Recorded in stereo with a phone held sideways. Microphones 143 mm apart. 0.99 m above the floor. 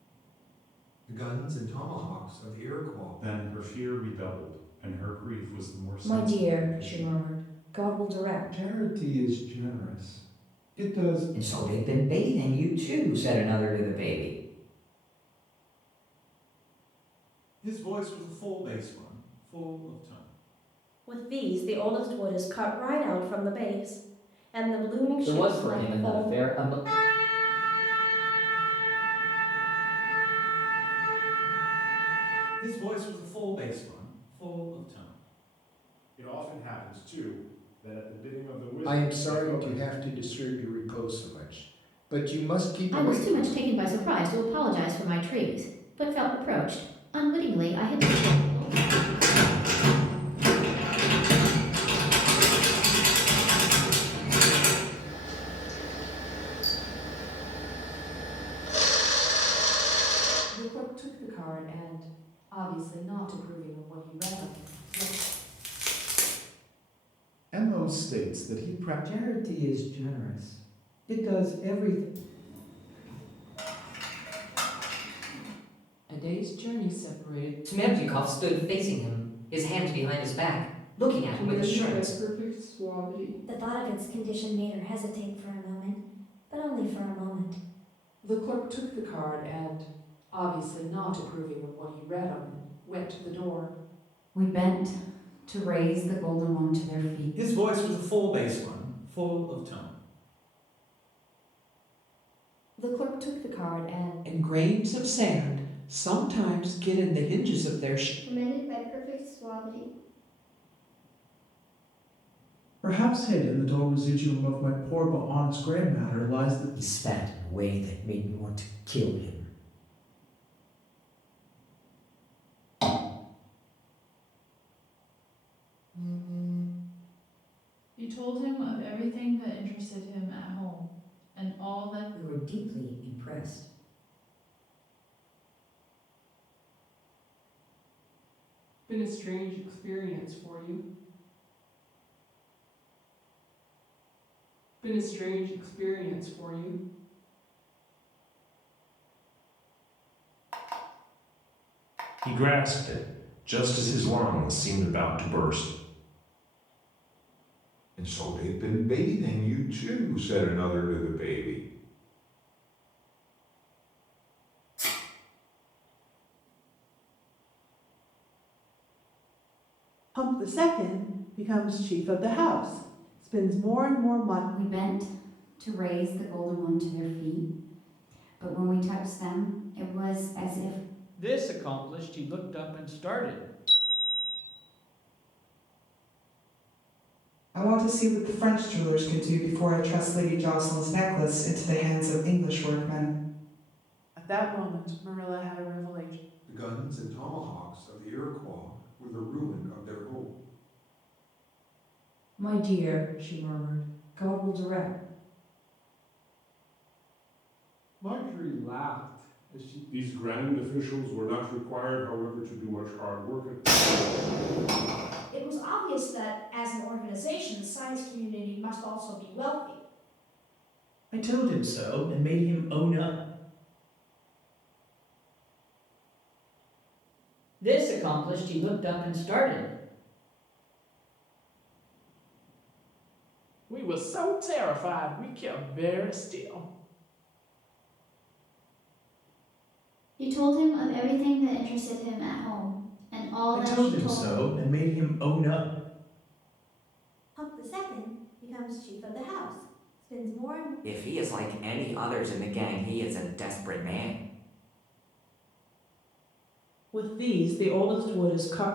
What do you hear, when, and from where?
1.1 s a man speaking: 75° left (ahead or behind), 1.9 m
3.2 s a man speaking: 60° right (ahead or behind), 1.5 m
6.0 s a woman speaking: 45° right (ahead or behind), 0.6 m
8.5 s a man speaking: 80° right, 1.1 m
11.3 s a man speaking: 60° right (ahead or behind), 1.0 m
17.6 s a man speaking: 40° left (ahead or behind), 1.8 m
21.1 s a woman speaking: centre (ahead or behind), 0.6 m
25.2 s a man speaking: 65° left (ahead or behind), 1.4 m
26.9 s a trumpet: 40° left (ahead or behind), 1.7 m
32.6 s a man speaking: 65° left (ahead or behind), 1.9 m
36.2 s a man speaking: 70° left (ahead or behind), 2.0 m
38.9 s a man speaking: 35° left (ahead or behind), 0.6 m
42.9 s a woman speaking: 60° right (ahead or behind), 0.6 m
48.0 s a rattle: 75° right (ahead or behind), 0.6 m
55.0 s a camera shutter: 55° left (ahead or behind), 0.5 m
60.5 s a woman speaking: 10° left (ahead or behind), 1.4 m
64.2 s a crack: 5° right (ahead or behind), 0.6 m
67.5 s a man speaking: 75° right (ahead or behind), 0.5 m
69.0 s a man speaking: 20° left (ahead or behind), 0.6 m
72.2 s a dropped coin: 20° left (ahead or behind), 0.9 m
76.1 s a woman speaking: 35° left (ahead or behind), 0.5 m
77.7 s a man speaking: 45° left (ahead or behind), 1.3 m
81.3 s a woman speaking: 30° right (ahead or behind), 0.7 m
83.5 s a woman speaking: 55° right (ahead or behind), 1.3 m
88.2 s a woman speaking: 70° left (ahead or behind), 1.9 m
94.3 s a woman speaking: 5° left (ahead or behind), 0.9 m
97.4 s a man speaking: 55° right (ahead or behind), 0.7 m
102.8 s a woman speaking: 45° left (ahead or behind), 0.5 m
104.2 s a woman speaking: 45° right (ahead or behind), 0.5 m
108.2 s a woman speaking: 15° right (ahead or behind), 0.7 m
112.8 s a woman speaking: 80° left, 1.2 m
116.8 s a man speaking: 25° left (ahead or behind), 0.5 m
122.8 s tapping: centre (ahead or behind), 1.4 m
125.9 s a phone buzzing: 35° right (ahead or behind), 0.6 m
128.0 s a woman speaking: 75° left (ahead or behind), 1.4 m
132.1 s a woman speaking: 70° left (ahead or behind), 1.9 m
138.9 s a woman speaking: 35° right (ahead or behind), 1.4 m
144.8 s a woman speaking: 40° left (ahead or behind), 1.7 m
150.5 s an alarm clock: 15° right (ahead or behind), 0.5 m
152.2 s a man speaking: 70° right (ahead or behind), 0.7 m
158.0 s a man speaking: 5° left (ahead or behind), 1.0 m
164.8 s a thud: 20° left (ahead or behind), 1.0 m
170.2 s a woman speaking: 5° right (ahead or behind), 0.6 m
174.5 s a woman speaking: 30° right (ahead or behind), 1.5 m
181.2 s a man speaking: 5° left (ahead or behind), 0.5 m
183.7 s a chime: 75° left (ahead or behind), 1.5 m
187.5 s a woman speaking: 40° right (ahead or behind), 1.3 m
194.2 s a woman speaking: 20° right (ahead or behind), 0.5 m
196.5 s a man speaking: 35° left (ahead or behind), 1.2 m
202.4 s a woman speaking: 60° left (ahead or behind), 1.7 m
208.0 s a man speaking: 10° left (ahead or behind), 0.8 m
209.9 s a man speaking: 30° right (ahead or behind), 1.1 m
213.6 s a gunshot: 55° right (ahead or behind), 1.1 m
215.3 s a woman speaking: 55° left (ahead or behind), 1.1 m
221.1 s a man speaking: 65° right (ahead or behind), 0.7 m
227.6 s a man speaking: 65° right (ahead or behind), 0.8 m
233.7 s a woman speaking: 5° right (ahead or behind), 0.6 m
240.2 s a woman speaking: 45° right (ahead or behind), 1.0 m
243.5 s a man speaking: 20° left (ahead or behind), 0.6 m
247.4 s a woman speaking: centre (ahead or behind), 1.0 m
250.8 s a man speaking: 15° right (ahead or behind), 0.6 m
256.9 s a woman speaking: 30° left (ahead or behind), 0.6 m